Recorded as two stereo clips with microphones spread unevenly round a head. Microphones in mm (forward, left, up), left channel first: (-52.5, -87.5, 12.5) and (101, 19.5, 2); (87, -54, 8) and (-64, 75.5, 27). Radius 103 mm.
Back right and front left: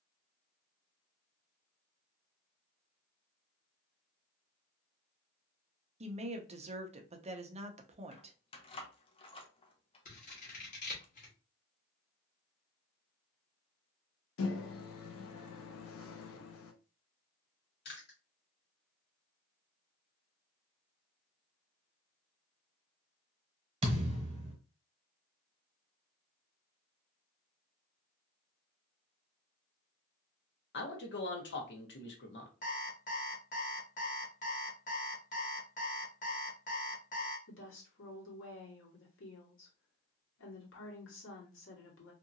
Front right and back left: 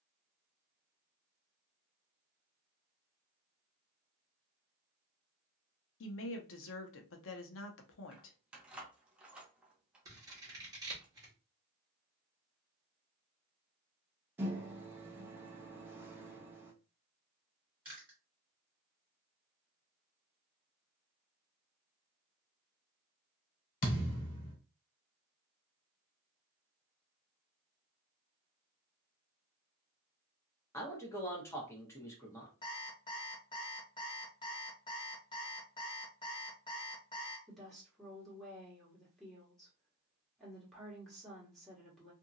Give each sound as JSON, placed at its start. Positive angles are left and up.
{"t": 6.0, "sound": "a woman speaking", "azimuth_deg": -20, "distance_m": 0.7}
{"t": 8.1, "sound": "keys jangling", "azimuth_deg": -150, "distance_m": 0.6}
{"t": 10.1, "sound": "scissors", "azimuth_deg": -160, "distance_m": 1.1}
{"t": 14.4, "sound": "a microwave", "azimuth_deg": -140, "distance_m": 0.6}
{"t": 17.9, "sound": "chewing", "azimuth_deg": -145, "distance_m": 2.0}
{"t": 23.8, "sound": "a thud", "azimuth_deg": -10, "distance_m": 1.6}
{"t": 30.7, "sound": "a man speaking", "azimuth_deg": -120, "distance_m": 1.1}
{"t": 32.6, "sound": "an alarm clock", "azimuth_deg": -110, "distance_m": 1.0}
{"t": 37.5, "sound": "a woman speaking", "azimuth_deg": -130, "distance_m": 1.5}